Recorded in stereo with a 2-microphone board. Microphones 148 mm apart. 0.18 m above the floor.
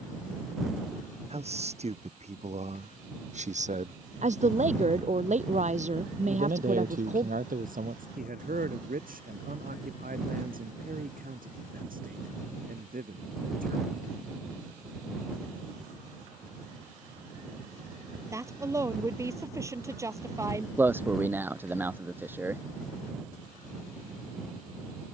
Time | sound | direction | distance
1.3 | a man speaking | 45° right (ahead or behind) | ?
4.2 | a woman speaking | 55° right (ahead or behind) | ?
6.3 | a man speaking | 70° right (ahead or behind) | ?
8.2 | a man speaking | 75° right (ahead or behind) | ?
18.3 | a woman speaking | 20° right (ahead or behind) | ?
20.8 | a man speaking | 15° right (ahead or behind) | ?